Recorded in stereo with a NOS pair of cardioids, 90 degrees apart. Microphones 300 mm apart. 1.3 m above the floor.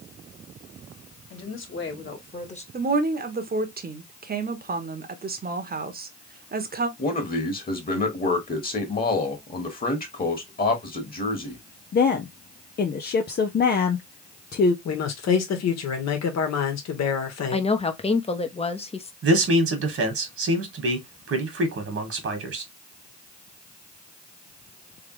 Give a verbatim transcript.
And in this way, without further... The morning of the fourteenth came upon them at the small house, as com- One of these has been at work at Saint Malo on the French coast opposite Jersey. Then, in the ships of man, to... We must face the future and make up our minds to bear our fate. I know how painful it was. He's... This means of defense seems to be pretty frequent among spiders.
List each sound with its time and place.
1.3 s a woman speaking: 50° left, 1.9 m; by 2.6 s 20° left, 1.4 m
2.7 s a woman speaking: 30° right, 1.2 m
7.0 s a man speaking: 30° left, 1.8 m
11.9 s a woman speaking: 35° left, 0.7 m
14.8 s a man speaking: 60° left, 1.6 m
17.5 s a woman speaking: 20° left, 1.0 m
19.2 s a man speaking: 50° right, 1.7 m